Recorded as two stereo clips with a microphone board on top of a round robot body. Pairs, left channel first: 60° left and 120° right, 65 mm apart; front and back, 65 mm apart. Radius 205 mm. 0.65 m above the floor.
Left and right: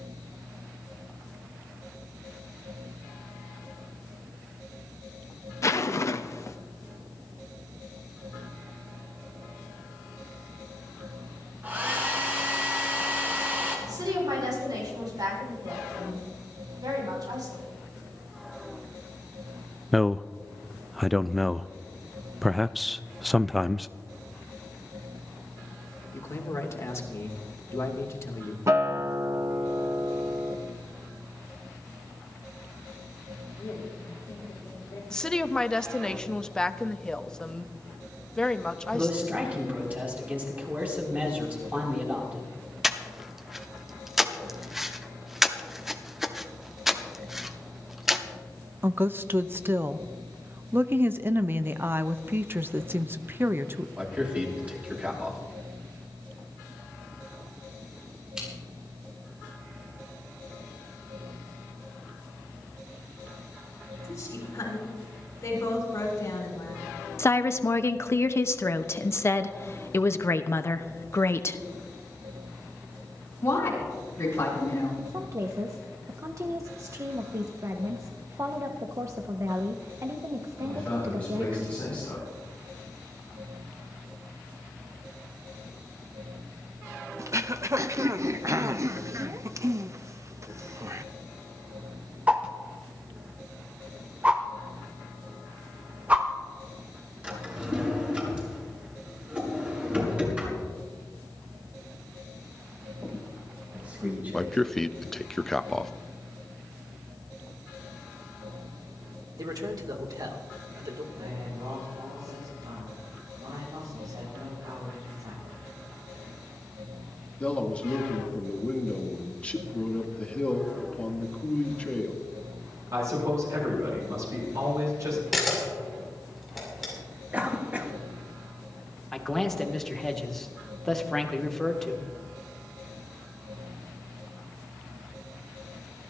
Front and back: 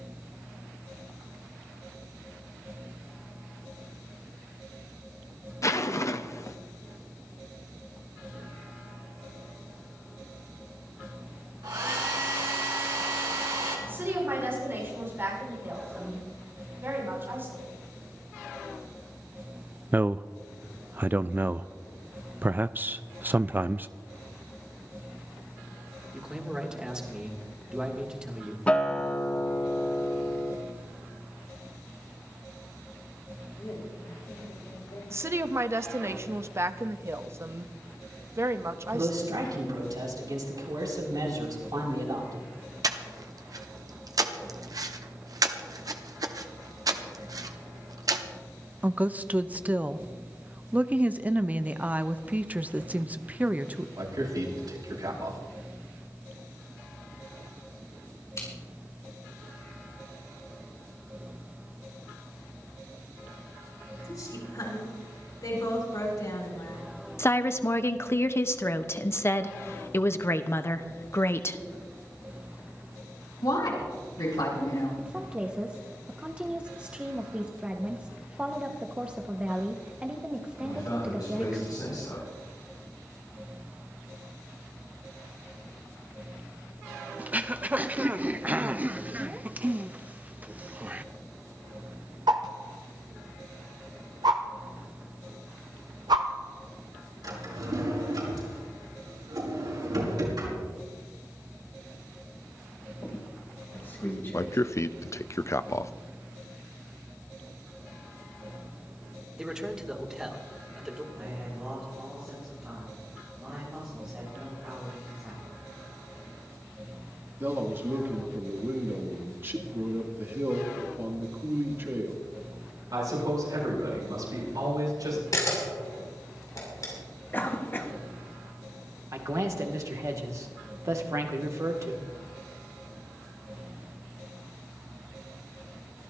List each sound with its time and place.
5.6 s a zipper: 30° left, 0.9 m
11.6 s a hair dryer: straight behind, 3.5 m
13.9 s a woman speaking: 125° right, 6.5 m
19.9 s a man speaking: 150° left, 0.5 m
26.1 s a man speaking: 105° left, 2.5 m
28.7 s a guitar: 70° right, 0.9 m
33.5 s a woman speaking: 25° left, 5 m
35.1 s a woman speaking: 140° left, 0.9 m
38.9 s a man speaking: 175° left, 6 m
42.8 s breathing: 155° left, 1.0 m
48.8 s a woman speaking: 135° right, 0.9 m
54.0 s a man speaking: 170° left, 5.5 m
58.4 s scissors: 40° right, 6.5 m
64.0 s a woman speaking: 20° left, 8 m
67.2 s a woman speaking: 30° left, 1.1 m
73.4 s a woman speaking: 10° left, 7 m
75.0 s a woman speaking: 115° right, 1.5 m
80.6 s a man speaking: 10° right, 6.5 m
87.2 s throat clearing: 125° right, 1.0 m
92.3 s a whoosh: 170° left, 0.6 m
97.2 s a drawer: 170° left, 5.5 m
103.0 s a squeak: 55° right, 3 m
104.3 s a man speaking: 25° right, 0.7 m
109.4 s a man speaking: 100° right, 2.5 m
111.1 s a man speaking: 110° right, 8 m
117.4 s a man speaking: 130° left, 2.5 m
122.9 s a man speaking: 160° right, 8.5 m
125.3 s a camera shutter: 30° right, 6.5 m
127.3 s a cough: 55° right, 2.5 m
129.1 s a man speaking: 145° left, 2.5 m